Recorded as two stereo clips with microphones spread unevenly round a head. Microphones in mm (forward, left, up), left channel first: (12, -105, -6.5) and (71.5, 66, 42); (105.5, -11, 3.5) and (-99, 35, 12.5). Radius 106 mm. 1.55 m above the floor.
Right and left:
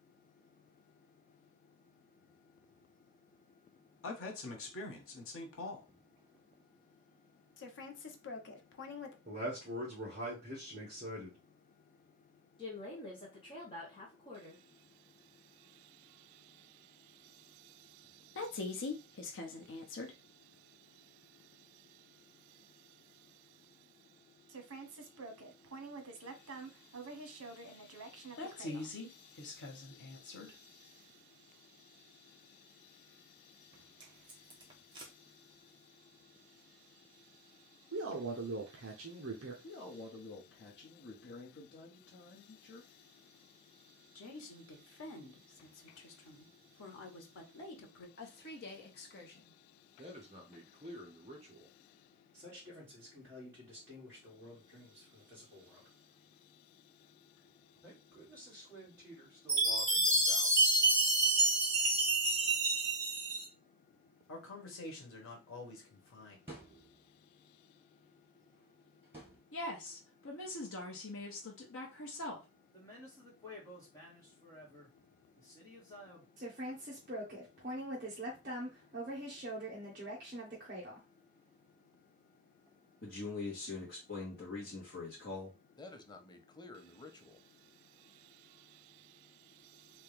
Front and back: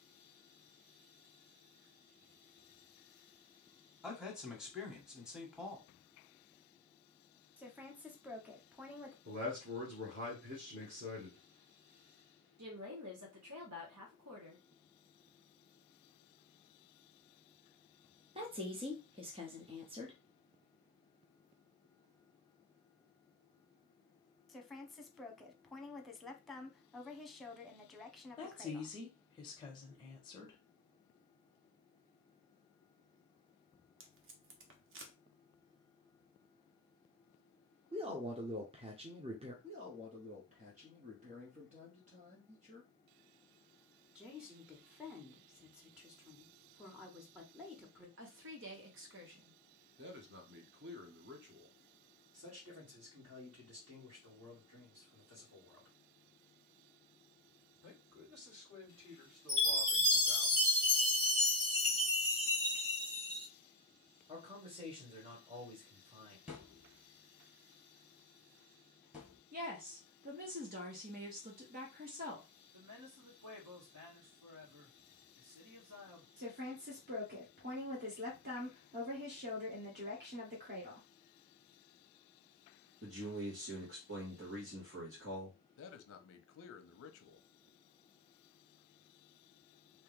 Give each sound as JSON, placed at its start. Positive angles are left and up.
{"t": 4.0, "sound": "a man speaking", "azimuth_deg": -105, "distance_m": 1.2}
{"t": 7.6, "sound": "a woman speaking", "azimuth_deg": -110, "distance_m": 0.9}
{"t": 9.2, "sound": "a man speaking", "azimuth_deg": 130, "distance_m": 1.4}
{"t": 12.6, "sound": "a woman speaking", "azimuth_deg": -175, "distance_m": 1.2}
{"t": 18.4, "sound": "a woman speaking", "azimuth_deg": -125, "distance_m": 0.8}
{"t": 24.5, "sound": "a woman speaking", "azimuth_deg": 75, "distance_m": 0.9}
{"t": 28.4, "sound": "a woman speaking", "azimuth_deg": -90, "distance_m": 1.1}
{"t": 34.0, "sound": "tape being pulled", "azimuth_deg": 135, "distance_m": 0.8}
{"t": 37.9, "sound": "a man speaking", "azimuth_deg": 100, "distance_m": 0.6}
{"t": 39.6, "sound": "a man speaking", "azimuth_deg": -135, "distance_m": 0.9}
{"t": 44.1, "sound": "a woman speaking", "azimuth_deg": -110, "distance_m": 1.1}
{"t": 48.2, "sound": "a woman speaking", "azimuth_deg": -155, "distance_m": 1.0}
{"t": 50.0, "sound": "a man speaking", "azimuth_deg": 130, "distance_m": 1.0}
{"t": 52.3, "sound": "a man speaking", "azimuth_deg": 150, "distance_m": 2.0}
{"t": 57.8, "sound": "a man speaking", "azimuth_deg": 150, "distance_m": 2.5}
{"t": 59.5, "sound": "a chime", "azimuth_deg": 150, "distance_m": 2.5}
{"t": 64.3, "sound": "a man speaking", "azimuth_deg": -125, "distance_m": 1.4}
{"t": 66.5, "sound": "a thud", "azimuth_deg": 95, "distance_m": 1.7}
{"t": 69.5, "sound": "a woman speaking", "azimuth_deg": -145, "distance_m": 0.8}
{"t": 72.7, "sound": "a man speaking", "azimuth_deg": 175, "distance_m": 1.8}
{"t": 76.4, "sound": "a woman speaking", "azimuth_deg": 125, "distance_m": 1.0}
{"t": 83.0, "sound": "a man speaking", "azimuth_deg": -160, "distance_m": 1.4}
{"t": 85.8, "sound": "a man speaking", "azimuth_deg": -35, "distance_m": 0.7}